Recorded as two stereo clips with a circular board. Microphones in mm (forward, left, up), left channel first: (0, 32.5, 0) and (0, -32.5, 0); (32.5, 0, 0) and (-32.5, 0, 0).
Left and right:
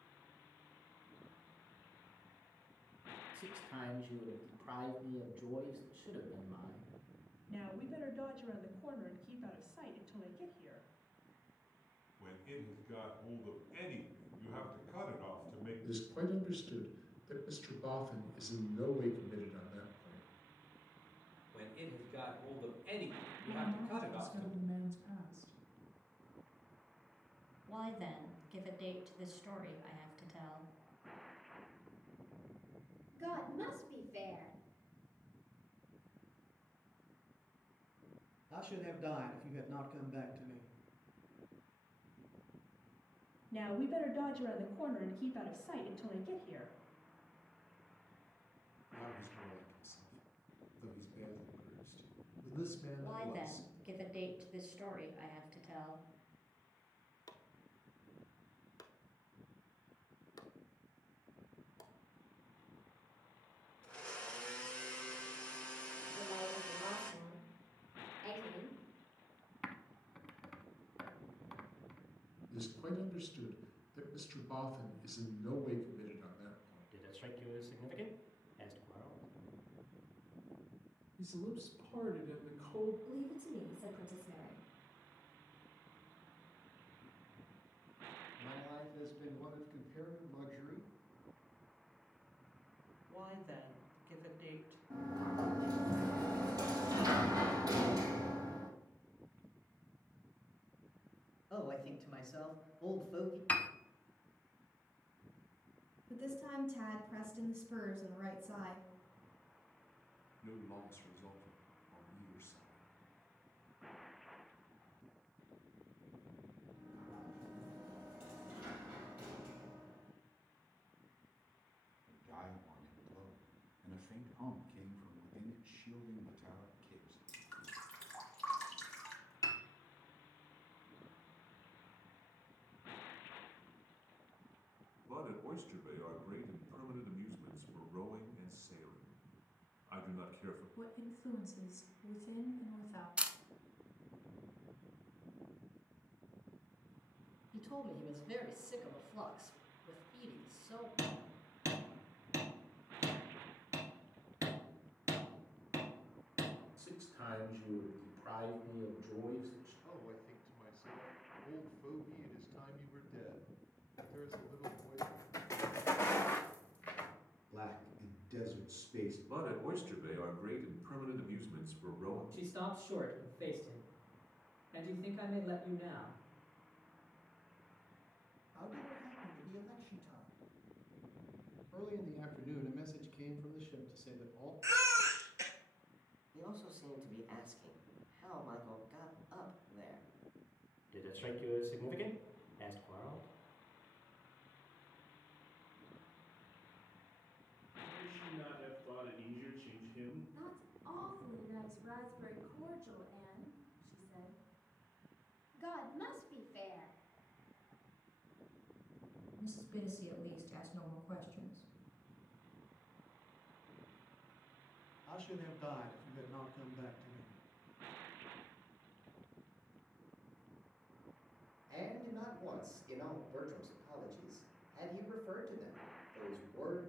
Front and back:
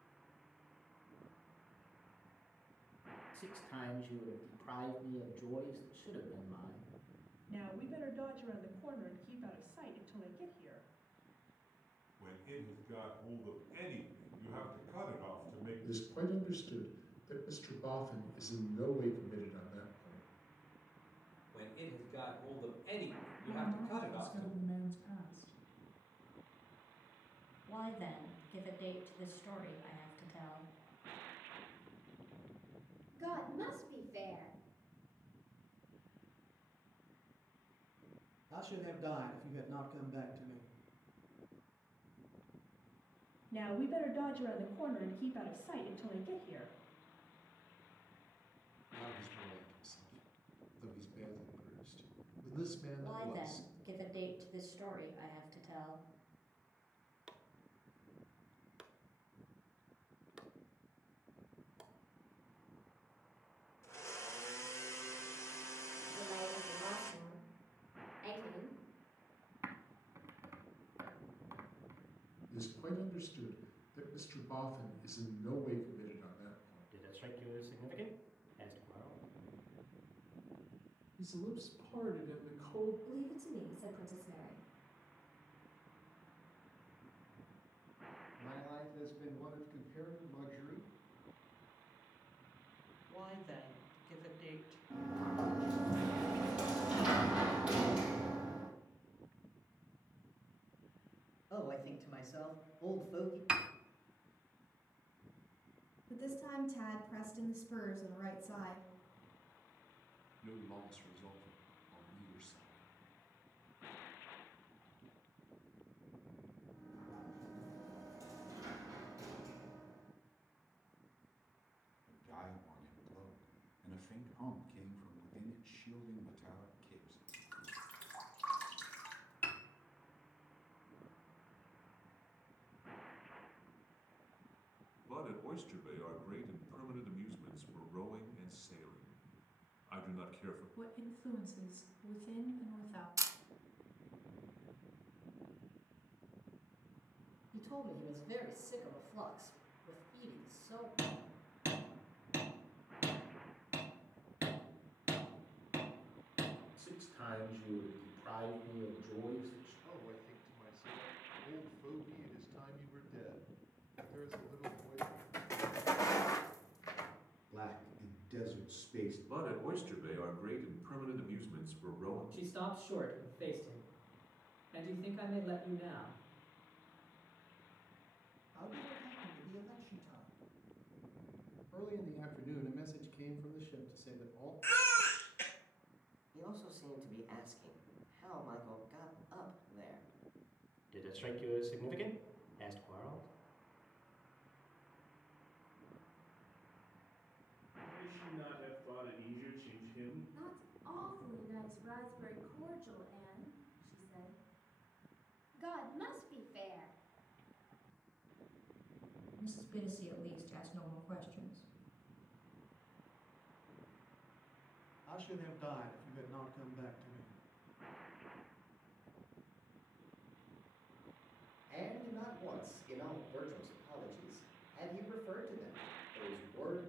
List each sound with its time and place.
3.3 s a man speaking: 50° right, 1.1 m
7.5 s a woman speaking: 155° right, 1.2 m
12.2 s a man speaking: 175° right, 1.6 m
15.8 s a man speaking: straight ahead, 2 m
21.5 s a man speaking: 20° right, 2 m
23.5 s a woman speaking: 50° right, 2 m
27.7 s a woman speaking: 10° right, 1.6 m
33.1 s a woman speaking: 135° right, 2.5 m
38.5 s a man speaking: 160° right, 3 m
43.5 s a woman speaking: 20° left, 1.1 m
48.9 s a man speaking: 70° left, 1.4 m
53.0 s a woman speaking: 160° right, 3 m
57.3 s chopping: 105° left, 0.6 m
63.8 s a blender: 20° left, 1.0 m
66.1 s a woman speaking: 115° right, 3 m
69.6 s typing on a keyboard: 175° left, 0.6 m
72.5 s a man speaking: straight ahead, 1.8 m
76.9 s a man speaking: 170° left, 1.2 m
81.2 s a woman speaking: 140° right, 3 m
83.0 s a woman speaking: 160° right, 2 m
88.4 s a man speaking: 5° left, 1.0 m
93.1 s a woman speaking: 110° right, 1.1 m
94.9 s a sliding door: 110° right, 2.5 m
101.5 s a man speaking: 10° left, 1.8 m
103.5 s a piano: 125° left, 0.5 m
106.1 s a woman speaking: 40° right, 2 m
110.4 s a man speaking: 70° left, 1.6 m
116.7 s a sliding door: 145° right, 3.5 m
122.1 s a man speaking: 60° right, 1.0 m
127.3 s dripping: 30° left, 1.6 m
129.4 s a piano: 55° left, 0.8 m
135.1 s a man speaking: 90° right, 1.4 m
140.8 s a woman speaking: 60° left, 1.6 m
143.2 s a camera shutter: 160° right, 0.5 m
147.5 s a man speaking: 170° right, 1.9 m
151.0 s hammering: 130° right, 1.5 m
156.8 s a man speaking: 115° right, 3 m
159.8 s a man speaking: 130° left, 1.0 m
164.0 s footsteps: 110° left, 0.8 m; by 167.1 s 20° left, 1.8 m
167.5 s a man speaking: 115° right, 2.5 m
169.3 s a man speaking: 125° right, 1.9 m
172.3 s a man speaking: 120° right, 2.5 m
178.5 s a man speaking: 145° right, 3 m
181.7 s a man speaking: 20° left, 1.4 m
184.6 s a baby crying: 50° right, 1.2 m
186.3 s a man speaking: 140° right, 1.3 m
190.9 s a man speaking: 75° left, 1.3 m
197.8 s a man speaking: 135° right, 2.5 m
200.3 s a woman speaking: 125° right, 2.5 m
205.5 s a woman speaking: 120° left, 1.0 m
209.4 s a woman speaking: 45° left, 2.5 m
215.1 s a man speaking: 40° left, 1.2 m
221.7 s a man speaking: 120° right, 3.5 m